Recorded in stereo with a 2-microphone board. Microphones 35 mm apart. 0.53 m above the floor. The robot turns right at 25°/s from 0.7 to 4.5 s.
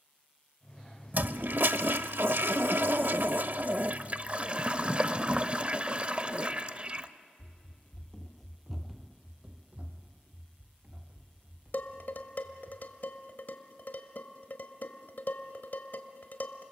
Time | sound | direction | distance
1.1 | a toilet flushing | 120° right | 0.6 m
7.4 | running footsteps | 55° left (ahead or behind) | 0.9 m
11.7 | dishes clattering | 60° left (ahead or behind) | 1.5 m